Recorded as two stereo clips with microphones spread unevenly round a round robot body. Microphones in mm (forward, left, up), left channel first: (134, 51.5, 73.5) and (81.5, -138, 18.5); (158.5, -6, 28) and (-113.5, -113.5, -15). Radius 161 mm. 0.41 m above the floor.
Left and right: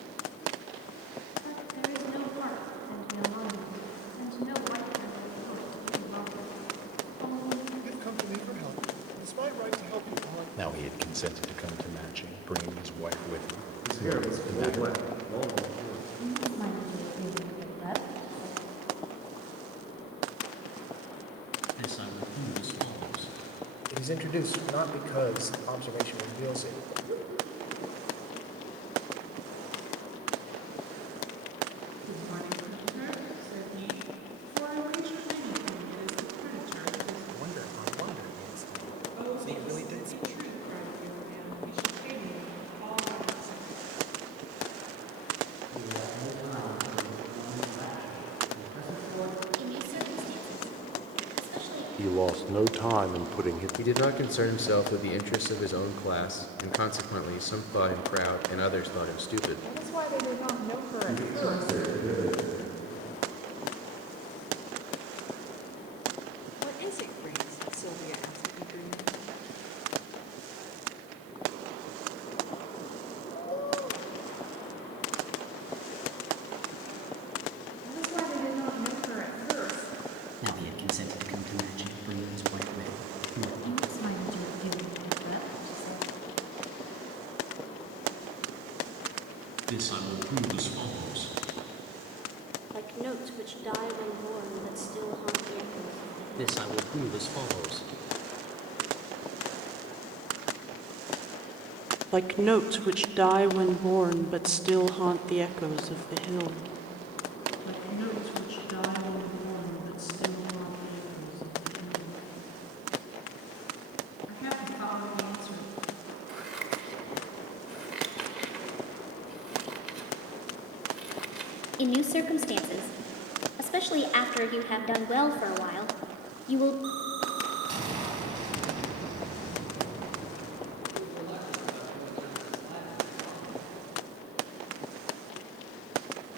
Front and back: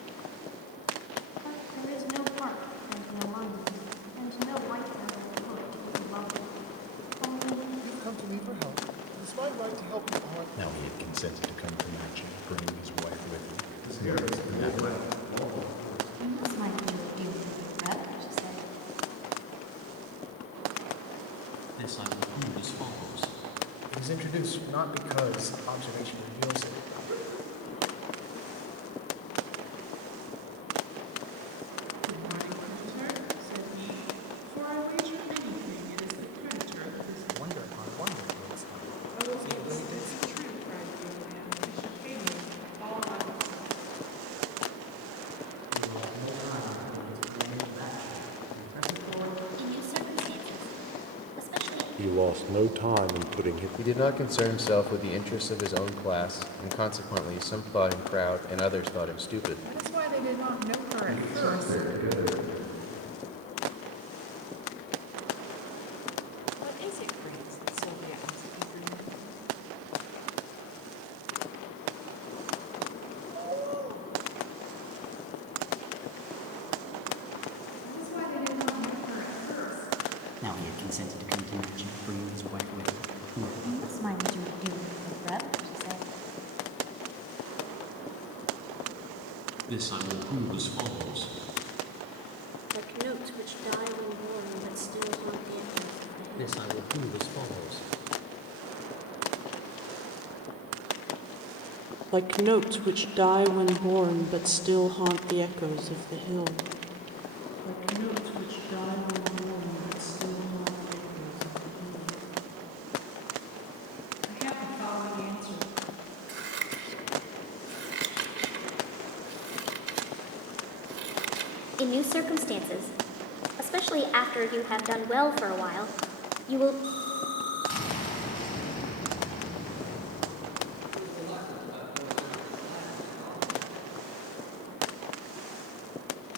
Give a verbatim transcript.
There is no heart and no mind, and no white feather in love. Only you've come to me for help. It's my right to help you, Paul. Now he had consented to come to Matching, bringing his wife with him. His hair is the matter. This might be a few better to say. This I will do as follows. It is introduced not because observation reveals it. He lost no time in putting his... He did not concern himself with the interests of his own class, and consequently some thought him proud and others thought him stupid. That is why they did not know her at first. What is it, Grace? Sylvia asked eagerly. That is why they did not know her at first. Now he had consented to come to Matching. It's my duty to deal with that, she said. This I will prove as follows. Like notes which die when born, but still hold the echoes. This I will prove as follows. Like notes which die when born, but still haunt the echoes of the hill. Like notes which die when born, but still haunt the echoes of the hill. I haven't followed the answer. In new circumstances, especially after you have done well for a while, you will...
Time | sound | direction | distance
1.4 | a woman speaking | 65° left | 4 m
7.8 | a man speaking | 90° right | 2 m
10.6 | a man speaking | 25° right | 2 m
13.8 | a man speaking | straight ahead | 6 m
16.2 | a woman speaking | 165° left | 3.5 m
21.8 | a man speaking | 50° left | 3.5 m
23.9 | a man speaking | 25° left | 2 m
27.0 | laughter | 145° right | 2.5 m
32.1 | a woman speaking | 140° right | 5 m
37.3 | a man speaking | 95° right | 1.7 m
39.2 | a woman speaking | 65° right | 8.5 m
45.7 | a man speaking | 160° right | 5.5 m
49.6 | a woman speaking | 145° right | 3.5 m
52.0 | a man speaking | 170° right | 0.9 m
53.8 | a man speaking | 100° left | 1.1 m
59.6 | a woman speaking | 155° left | 1.7 m
61.1 | a man speaking | 170° left | 7.5 m
66.6 | a woman speaking | 50° left | 1.8 m
73.3 | a bird | 135° left | 1.2 m
77.8 | a woman speaking | 5° right | 8 m
80.4 | a man speaking | 75° right | 3.5 m
83.6 | a woman speaking | 115° left | 2.5 m
89.7 | a man speaking | 85° right | 4 m
92.7 | a woman speaking | 175° right | 1.4 m
96.4 | a man speaking | 30° right | 1.5 m
102.1 | a woman speaking | 140° right | 1.0 m
107.7 | a woman speaking | 90° left | 5 m
114.3 | a woman speaking | 90° left | 6 m
116.3 | scissors | 175° right | 1.5 m
121.8 | a woman speaking | 120° left | 1.3 m
126.8 | an explosion | 45° right | 3.5 m
130.9 | a man speaking | 110° right | 9 m